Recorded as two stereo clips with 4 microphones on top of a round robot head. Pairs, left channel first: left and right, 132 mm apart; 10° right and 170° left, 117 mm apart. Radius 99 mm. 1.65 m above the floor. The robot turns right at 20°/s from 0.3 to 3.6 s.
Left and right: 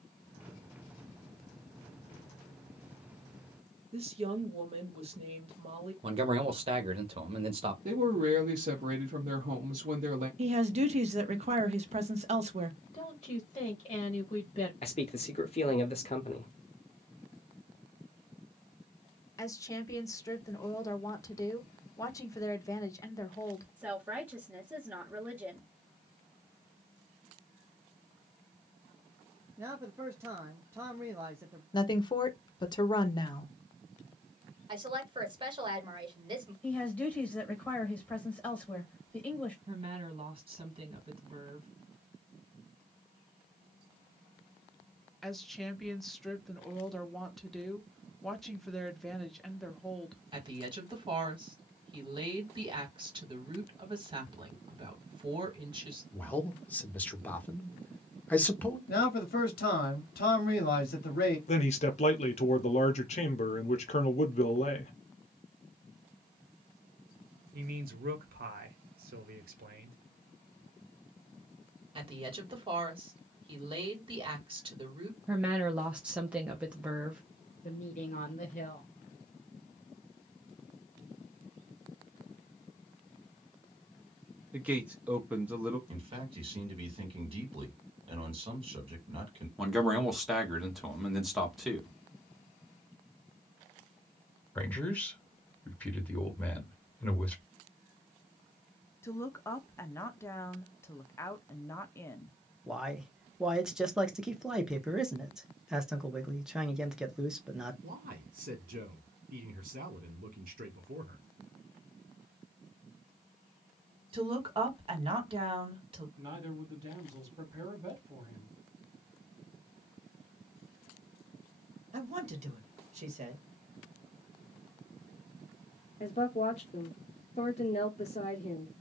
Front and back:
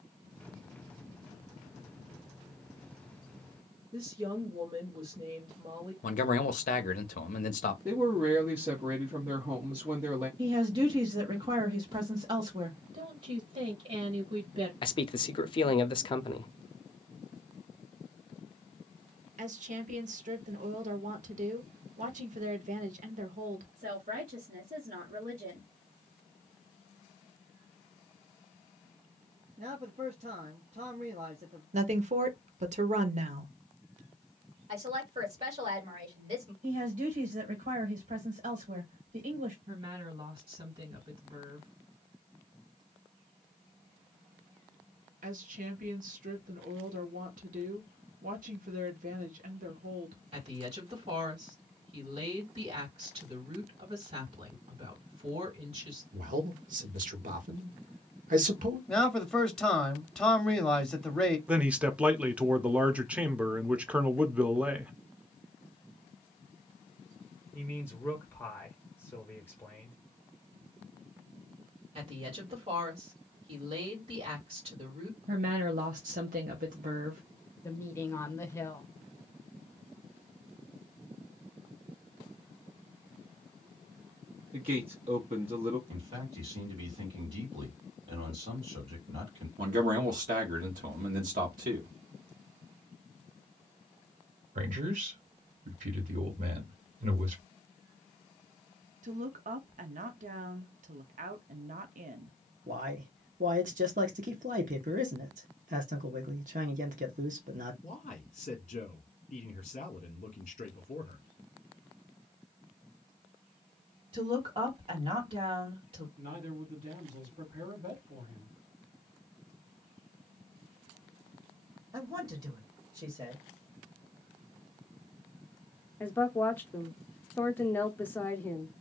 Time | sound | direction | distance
3.9 | a woman speaking | 135° right | 1.4 m
6.0 | a man speaking | 35° right | 0.6 m
7.8 | a man speaking | 125° right | 1.0 m
10.4 | a woman speaking | 130° right | 0.9 m
12.9 | a woman speaking | 150° left | 1.0 m
14.8 | a man speaking | 35° left | 0.5 m
19.4 | a woman speaking | 155° left | 0.9 m
23.8 | a woman speaking | 160° right | 1.4 m
29.6 | a man speaking | 155° right | 0.5 m
31.7 | a woman speaking | 145° left | 0.8 m
34.7 | a woman speaking | 145° right | 1.6 m
36.6 | a woman speaking | 170° left | 1.5 m
39.7 | a woman speaking | 145° right | 1.8 m
45.2 | a woman speaking | straight behind | 1.0 m
50.3 | a woman speaking | 145° right | 1.8 m
56.1 | a man speaking | 170° left | 1.0 m
58.9 | a man speaking | 70° left | 0.7 m
61.5 | a man speaking | 95° left | 0.6 m
67.5 | a man speaking | 90° right | 1.1 m
72.0 | a woman speaking | 140° right | 1.5 m
75.3 | a woman speaking | 170° right | 0.7 m
77.6 | a woman speaking | 50° left | 0.8 m
84.5 | a man speaking | 165° right | 0.6 m
85.9 | a man speaking | 140° right | 1.7 m
89.6 | a man speaking | straight behind | 1.0 m
94.5 | a man speaking | 170° left | 1.4 m
99.0 | a woman speaking | 160° left | 0.6 m
102.7 | a man speaking | 175° right | 0.8 m
107.8 | a man speaking | 55° right | 1.1 m
114.1 | a woman speaking | 140° right | 1.7 m
116.2 | a man speaking | 155° right | 1.7 m
121.9 | a man speaking | 125° right | 1.3 m
126.0 | a woman speaking | 55° left | 0.6 m